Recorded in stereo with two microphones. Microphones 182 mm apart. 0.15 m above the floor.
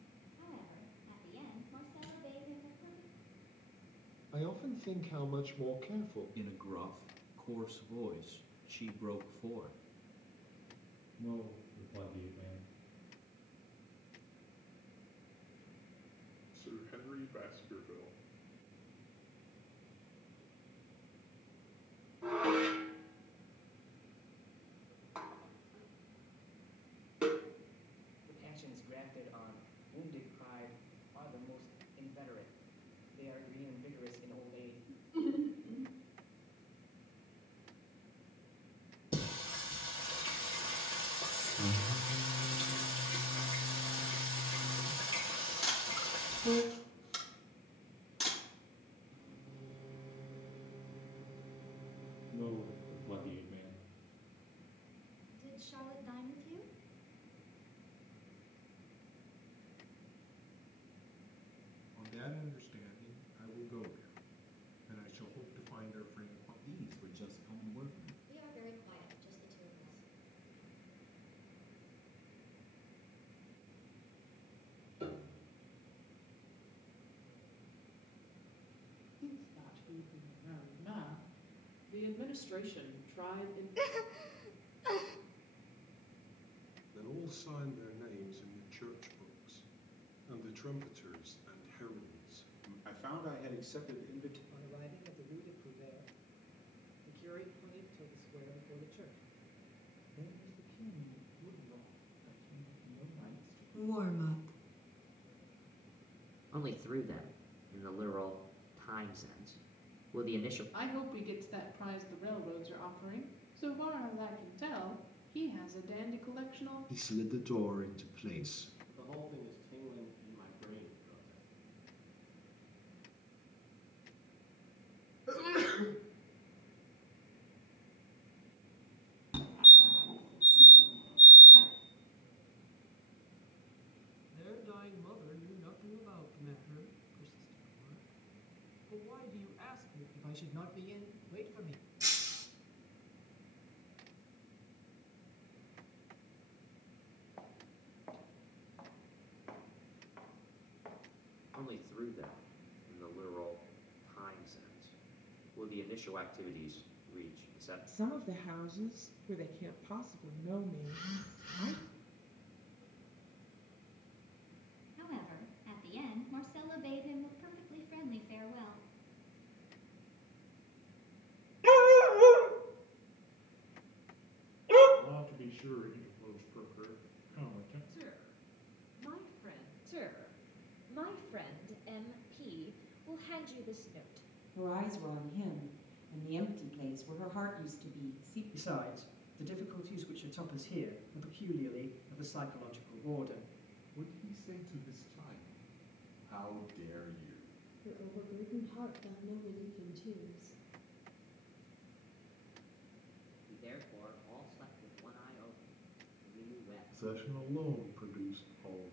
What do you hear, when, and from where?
0.4 s a woman speaking: 45° left (ahead or behind), 2.5 m
2.0 s a dropped coin: 45° left (ahead or behind), 4 m
4.3 s a man speaking: 25° left (ahead or behind), 1.2 m
6.3 s a man speaking: 20° right (ahead or behind), 1.0 m
11.2 s a man speaking: 40° left (ahead or behind), 3 m
16.5 s a man speaking: 15° left (ahead or behind), 3 m
22.2 s dishes clattering: 5° right (ahead or behind), 0.8 m
28.3 s a man speaking: 35° left (ahead or behind), 3 m
34.9 s laughter: 20° left (ahead or behind), 1.7 m
39.1 s singing: 25° left (ahead or behind), 2.5 m
45.6 s a camera shutter: centre (ahead or behind), 4 m
49.1 s a microwave: 25° right (ahead or behind), 1.2 m
52.3 s a man speaking: 50° left (ahead or behind), 3 m
55.3 s a woman speaking: 5° right (ahead or behind), 1.4 m
62.0 s a man speaking: 10° left (ahead or behind), 1.4 m
66.6 s a man speaking: 20° right (ahead or behind), 1.0 m
68.3 s a woman speaking: 50° left (ahead or behind), 4.5 m
75.0 s a piano: 35° right (ahead or behind), 1.2 m
79.2 s a woman speaking: centre (ahead or behind), 3.5 m
81.9 s a woman speaking: 30° left (ahead or behind), 3.5 m
83.8 s a gasp: centre (ahead or behind), 0.7 m
86.9 s a man speaking: centre (ahead or behind), 1.5 m
92.8 s a man speaking: centre (ahead or behind), 3 m
94.5 s a man speaking: 10° right (ahead or behind), 2 m
100.1 s a woman speaking: 10° right (ahead or behind), 2.5 m
103.7 s a woman speaking: 15° left (ahead or behind), 1.1 m
106.5 s a man speaking: 15° right (ahead or behind), 1.4 m
110.7 s a woman speaking: 25° left (ahead or behind), 2.5 m
116.9 s a man speaking: 5° left (ahead or behind), 1.0 m
118.9 s a man speaking: 25° right (ahead or behind), 2 m
125.3 s a sneeze: centre (ahead or behind), 2.0 m
129.3 s a fire alarm: 15° right (ahead or behind), 2 m
134.3 s a woman speaking: centre (ahead or behind), 1.3 m
140.1 s a man speaking: centre (ahead or behind), 1.1 m
142.0 s breaking glass: 20° right (ahead or behind), 1.2 m
147.4 s footsteps: 5° left (ahead or behind), 1.3 m; by 152.4 s 5° right (ahead or behind), 4 m
151.5 s a man speaking: 15° left (ahead or behind), 1.5 m
157.9 s a woman speaking: 45° right (ahead or behind), 2 m
160.8 s a phone buzzing: 50° left (ahead or behind), 1.1 m
165.0 s a woman speaking: 45° left (ahead or behind), 2.5 m
171.6 s a dog barking: 50° right (ahead or behind), 1.0 m
175.0 s a man speaking: 35° left (ahead or behind), 1.5 m
177.9 s a woman speaking: 25° left (ahead or behind), 1.8 m
179.9 s a woman speaking: 25° right (ahead or behind), 2.5 m
184.6 s a woman speaking: 50° left (ahead or behind), 3 m
188.5 s a man speaking: 40° left (ahead or behind), 1.9 m
193.9 s a man speaking: 25° right (ahead or behind), 2 m
197.8 s a woman speaking: 55° left (ahead or behind), 4.5 m
203.5 s a man speaking: 20° left (ahead or behind), 1.5 m
206.9 s a man speaking: 15° right (ahead or behind), 1.3 m